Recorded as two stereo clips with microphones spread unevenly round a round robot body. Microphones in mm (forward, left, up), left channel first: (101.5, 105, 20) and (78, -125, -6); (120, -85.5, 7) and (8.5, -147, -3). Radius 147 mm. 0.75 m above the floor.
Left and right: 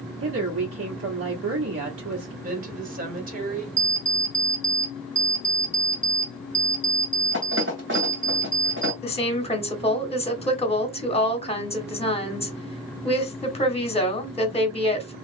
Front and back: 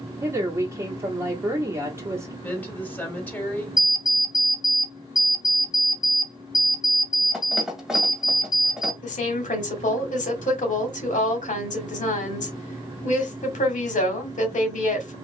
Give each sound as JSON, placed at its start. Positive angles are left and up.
{"t": 0.2, "sound": "a woman speaking", "azimuth_deg": -85, "distance_m": 1.6}
{"t": 2.4, "sound": "a woman speaking", "azimuth_deg": -50, "distance_m": 2.5}
{"t": 3.8, "sound": "an alarm clock", "azimuth_deg": -65, "distance_m": 1.9}
{"t": 9.0, "sound": "a woman speaking", "azimuth_deg": 20, "distance_m": 1.7}